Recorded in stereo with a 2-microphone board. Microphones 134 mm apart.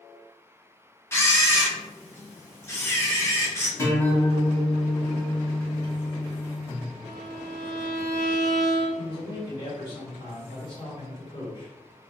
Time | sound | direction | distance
1.1 | a camera shutter | 20° left (ahead or behind) | 0.5 m
3.8 | a guitar | 20° left (ahead or behind) | 0.9 m
7.0 | a violin | centre (ahead or behind) | 0.6 m
9.0 | a man speaking | 40° left (ahead or behind) | 1.2 m